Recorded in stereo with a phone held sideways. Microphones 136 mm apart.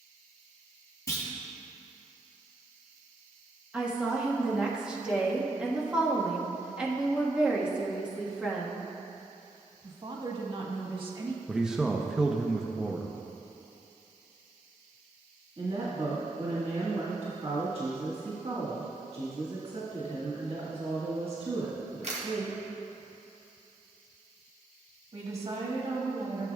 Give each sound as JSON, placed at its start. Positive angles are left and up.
{"t": 1.1, "sound": "a clunk", "side_deg": 25, "distance_m": 1.8}
{"t": 3.7, "sound": "a woman speaking", "side_deg": -5, "distance_m": 1.5}
{"t": 9.8, "sound": "a woman speaking", "side_deg": -40, "distance_m": 1.4}
{"t": 11.5, "sound": "a man speaking", "side_deg": -5, "distance_m": 0.6}
{"t": 15.6, "sound": "a woman speaking", "side_deg": -50, "distance_m": 1.8}
{"t": 22.0, "sound": "a camera shutter", "side_deg": -55, "distance_m": 1.2}
{"t": 25.1, "sound": "a woman speaking", "side_deg": -50, "distance_m": 1.9}